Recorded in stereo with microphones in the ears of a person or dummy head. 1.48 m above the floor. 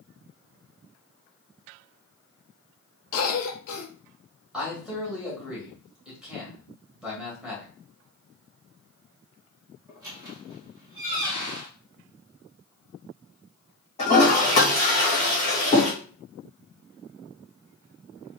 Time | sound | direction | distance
3.1 | a cough | 80° left | 0.5 m
4.5 | a man speaking | 10° right (ahead or behind) | 1.6 m
9.9 | a squeak | 20° right (ahead or behind) | 1.5 m
14.0 | a toilet flushing | 30° left (ahead or behind) | 2 m